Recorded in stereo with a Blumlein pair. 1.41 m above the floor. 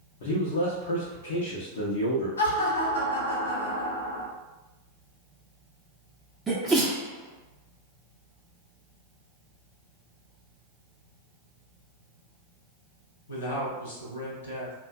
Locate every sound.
0.2 s a man speaking: 55° left, 0.6 m
2.4 s laughter: 70° left, 1.3 m
6.5 s a sneeze: 10° right, 0.7 m
13.3 s a man speaking: 60° left, 1.1 m